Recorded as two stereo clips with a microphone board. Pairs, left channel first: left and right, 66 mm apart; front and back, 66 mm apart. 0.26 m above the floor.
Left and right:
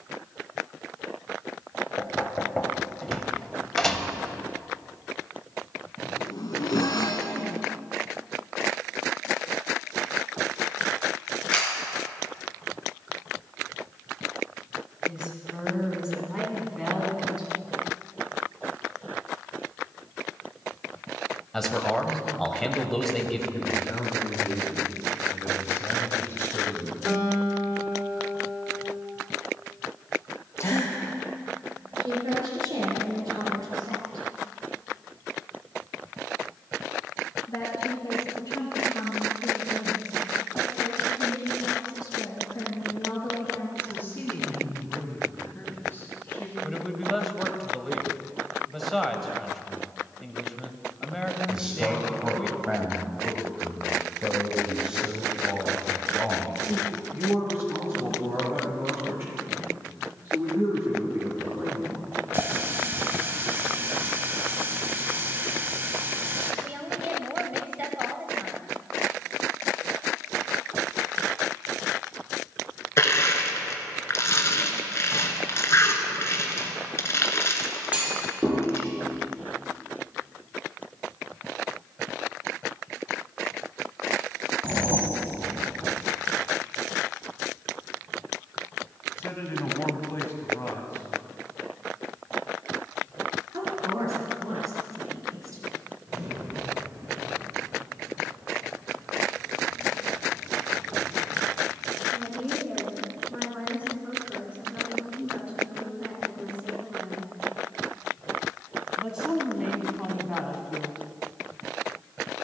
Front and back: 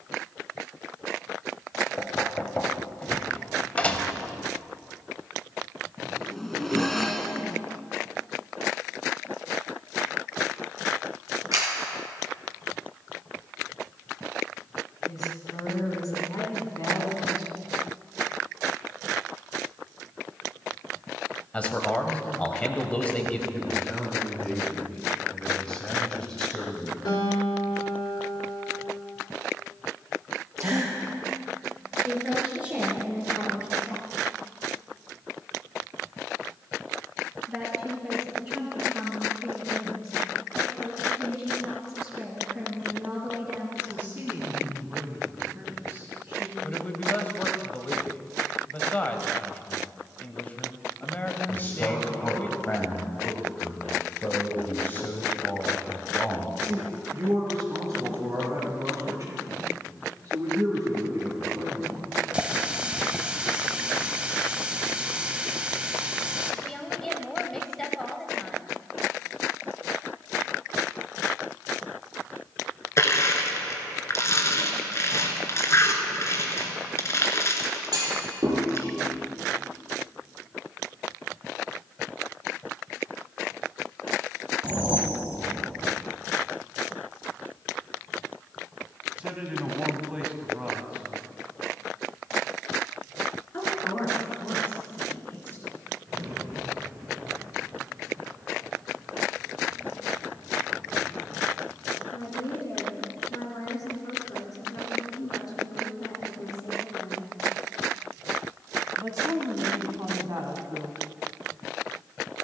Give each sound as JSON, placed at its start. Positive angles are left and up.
{"t": 2.0, "sound": "knocking", "azimuth_deg": 20, "distance_m": 0.9}
{"t": 6.0, "sound": "a zipper", "azimuth_deg": 85, "distance_m": 0.8}
{"t": 11.5, "sound": "a camera shutter", "azimuth_deg": 165, "distance_m": 2.5}
{"t": 15.1, "sound": "a woman speaking", "azimuth_deg": -10, "distance_m": 2.5}
{"t": 21.5, "sound": "a man speaking", "azimuth_deg": 15, "distance_m": 1.1}
{"t": 23.5, "sound": "a man speaking", "azimuth_deg": 70, "distance_m": 1.6}
{"t": 27.1, "sound": "a guitar", "azimuth_deg": -5, "distance_m": 4.5}
{"t": 30.6, "sound": "a gasp", "azimuth_deg": 140, "distance_m": 2.5}
{"t": 32.0, "sound": "a woman speaking", "azimuth_deg": -110, "distance_m": 4.5}
{"t": 37.5, "sound": "a woman speaking", "azimuth_deg": 125, "distance_m": 3.0}
{"t": 43.8, "sound": "a woman speaking", "azimuth_deg": 135, "distance_m": 1.9}
{"t": 46.6, "sound": "a man speaking", "azimuth_deg": 5, "distance_m": 1.0}
{"t": 51.5, "sound": "a man speaking", "azimuth_deg": -20, "distance_m": 1.5}
{"t": 56.6, "sound": "a man speaking", "azimuth_deg": -140, "distance_m": 4.0}
{"t": 62.3, "sound": "a running tap", "azimuth_deg": -115, "distance_m": 0.8}
{"t": 66.6, "sound": "a woman speaking", "azimuth_deg": -75, "distance_m": 1.2}
{"t": 73.0, "sound": "crushing", "azimuth_deg": 45, "distance_m": 1.4}
{"t": 77.9, "sound": "a clunk", "azimuth_deg": -155, "distance_m": 5.5}
{"t": 84.6, "sound": "a whoosh", "azimuth_deg": -120, "distance_m": 1.2}
{"t": 89.2, "sound": "a man speaking", "azimuth_deg": 120, "distance_m": 1.9}
{"t": 93.5, "sound": "a woman speaking", "azimuth_deg": -60, "distance_m": 3.0}
{"t": 96.1, "sound": "a crack", "azimuth_deg": -135, "distance_m": 3.5}
{"t": 102.1, "sound": "a woman speaking", "azimuth_deg": -20, "distance_m": 3.0}
{"t": 109.0, "sound": "a woman speaking", "azimuth_deg": -165, "distance_m": 1.6}